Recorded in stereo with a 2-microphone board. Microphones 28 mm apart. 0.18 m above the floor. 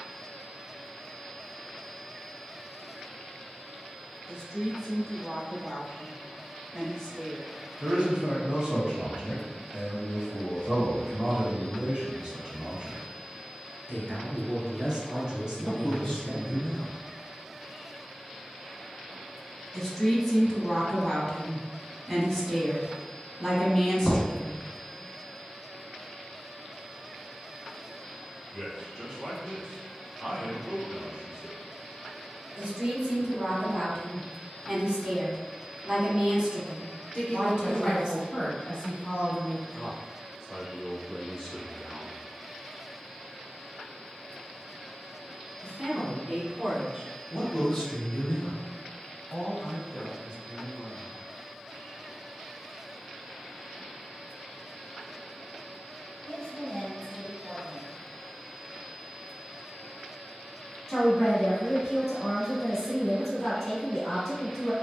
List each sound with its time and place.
4.3 s a woman speaking: 15° right (ahead or behind), 1.5 m; by 7.5 s 5° left (ahead or behind), 1.9 m
7.8 s a man speaking: 25° right (ahead or behind), 1.0 m
13.9 s a man speaking: 25° right (ahead or behind), 1.3 m
15.6 s a man speaking: 30° left (ahead or behind), 2.0 m
19.7 s a woman speaking: centre (ahead or behind), 1.1 m
24.0 s knocking: 40° left (ahead or behind), 1.3 m
28.5 s a man speaking: 15° right (ahead or behind), 1.2 m
32.6 s a woman speaking: 25° right (ahead or behind), 1.2 m
37.1 s a woman speaking: 35° left (ahead or behind), 1.6 m
39.7 s a man speaking: 5° right (ahead or behind), 1.1 m
45.6 s a man speaking: 15° right (ahead or behind), 1.4 m
47.3 s a man speaking: 15° left (ahead or behind), 1.5 m
49.3 s a man speaking: 30° left (ahead or behind), 1.3 m
56.2 s a woman speaking: 5° left (ahead or behind), 1.5 m
60.9 s a woman speaking: 10° left (ahead or behind), 1.6 m